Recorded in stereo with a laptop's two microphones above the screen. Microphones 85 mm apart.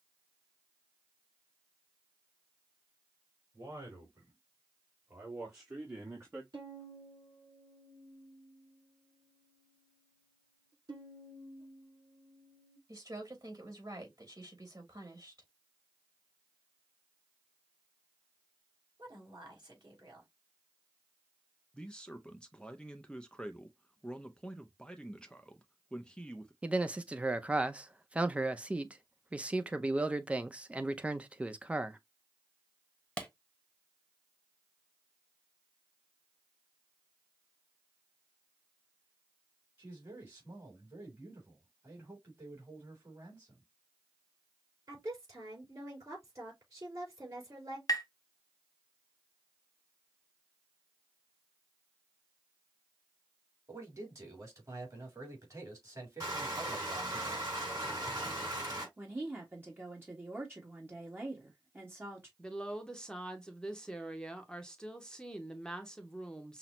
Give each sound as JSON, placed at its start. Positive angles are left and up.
{"t": 3.5, "sound": "a man speaking", "side_deg": -40, "distance_m": 3.5}
{"t": 6.5, "sound": "a violin", "side_deg": -60, "distance_m": 3.0}
{"t": 12.9, "sound": "a woman speaking", "side_deg": -50, "distance_m": 3.5}
{"t": 19.0, "sound": "a woman speaking", "side_deg": -55, "distance_m": 3.0}
{"t": 21.7, "sound": "a man speaking", "side_deg": 10, "distance_m": 0.5}
{"t": 26.6, "sound": "a man speaking", "side_deg": -15, "distance_m": 0.5}
{"t": 33.2, "sound": "a clap", "side_deg": 10, "distance_m": 1.1}
{"t": 39.8, "sound": "a man speaking", "side_deg": -40, "distance_m": 2.5}
{"t": 44.9, "sound": "a woman speaking", "side_deg": -40, "distance_m": 4.0}
{"t": 47.9, "sound": "tapping", "side_deg": 45, "distance_m": 0.7}
{"t": 53.7, "sound": "a man speaking", "side_deg": -40, "distance_m": 3.0}
{"t": 56.2, "sound": "crushing", "side_deg": -45, "distance_m": 4.0}
{"t": 59.0, "sound": "a woman speaking", "side_deg": -25, "distance_m": 1.3}
{"t": 62.4, "sound": "a woman speaking", "side_deg": 10, "distance_m": 0.7}